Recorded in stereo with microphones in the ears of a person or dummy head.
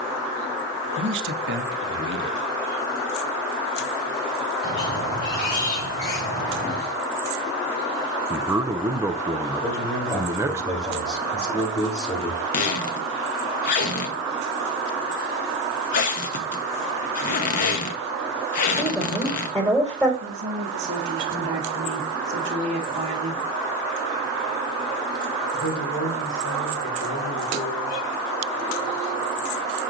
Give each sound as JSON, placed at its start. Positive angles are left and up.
{"t": 1.0, "sound": "a man speaking", "side_deg": -65, "distance_m": 0.8}
{"t": 4.6, "sound": "a squeak", "side_deg": 70, "distance_m": 3.5}
{"t": 8.3, "sound": "a man speaking", "side_deg": -15, "distance_m": 0.6}
{"t": 9.6, "sound": "a man speaking", "side_deg": 25, "distance_m": 3.0}
{"t": 12.5, "sound": "a squeak", "side_deg": 45, "distance_m": 0.7}
{"t": 18.8, "sound": "a woman speaking", "side_deg": 5, "distance_m": 4.0}
{"t": 20.2, "sound": "a woman speaking", "side_deg": -55, "distance_m": 1.0}
{"t": 25.5, "sound": "a woman speaking", "side_deg": 90, "distance_m": 3.0}